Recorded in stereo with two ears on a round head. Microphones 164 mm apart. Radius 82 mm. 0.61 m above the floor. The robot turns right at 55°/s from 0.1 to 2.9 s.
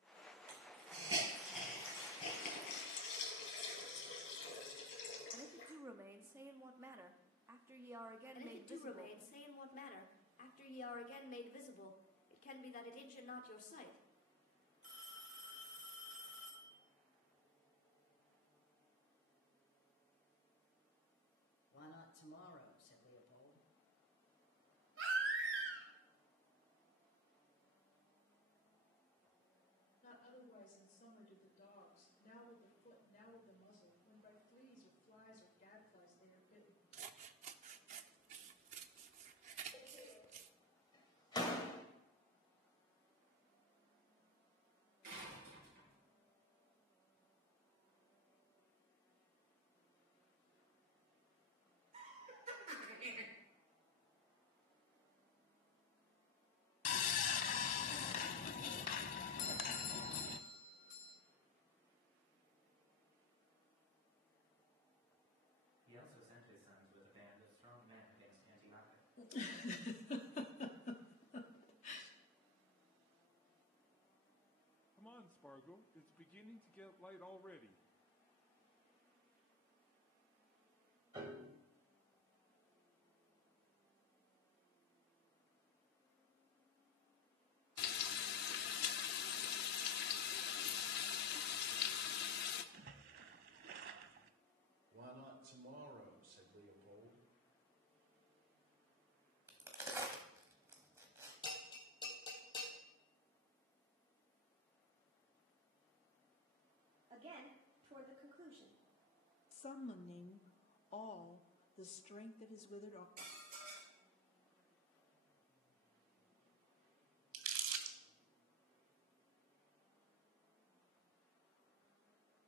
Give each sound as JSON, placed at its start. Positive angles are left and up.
{"t": 0.5, "sound": "a hiss", "side_deg": -60, "distance_m": 5.0}
{"t": 5.3, "sound": "a woman speaking", "side_deg": -15, "distance_m": 0.9}
{"t": 8.3, "sound": "a woman speaking", "side_deg": 45, "distance_m": 1.5}
{"t": 14.8, "sound": "a phone ringing", "side_deg": -5, "distance_m": 4.5}
{"t": 21.7, "sound": "a man speaking", "side_deg": 65, "distance_m": 2.5}
{"t": 25.0, "sound": "a baby crying", "side_deg": -80, "distance_m": 2.5}
{"t": 30.0, "sound": "a woman speaking", "side_deg": 45, "distance_m": 3.0}
{"t": 36.9, "sound": "scissors", "side_deg": -40, "distance_m": 0.6}
{"t": 39.7, "sound": "a door slam", "side_deg": 25, "distance_m": 1.7}
{"t": 45.0, "sound": "a door slam", "side_deg": -50, "distance_m": 8.0}
{"t": 51.9, "sound": "laughter", "side_deg": -40, "distance_m": 1.9}
{"t": 56.9, "sound": "sawing", "side_deg": 45, "distance_m": 0.7}
{"t": 59.4, "sound": "a doorbell", "side_deg": 50, "distance_m": 2.0}
{"t": 65.9, "sound": "a man speaking", "side_deg": -30, "distance_m": 5.0}
{"t": 69.2, "sound": "a giggle", "side_deg": 40, "distance_m": 1.1}
{"t": 75.0, "sound": "a man speaking", "side_deg": 10, "distance_m": 0.6}
{"t": 81.2, "sound": "a piano", "side_deg": -20, "distance_m": 1.9}
{"t": 87.8, "sound": "frying", "side_deg": 60, "distance_m": 0.7}
{"t": 92.7, "sound": "a splash", "side_deg": -55, "distance_m": 0.8}
{"t": 94.9, "sound": "a man speaking", "side_deg": -55, "distance_m": 3.0}
{"t": 99.5, "sound": "a crack", "side_deg": -15, "distance_m": 1.5}
{"t": 101.4, "sound": "a bell", "side_deg": 25, "distance_m": 3.5}
{"t": 107.1, "sound": "a woman speaking", "side_deg": -30, "distance_m": 1.6}
{"t": 109.5, "sound": "a woman speaking", "side_deg": 35, "distance_m": 0.7}
{"t": 113.2, "sound": "dishes clattering", "side_deg": -45, "distance_m": 8.0}
{"t": 117.3, "sound": "crumpling", "side_deg": -85, "distance_m": 1.4}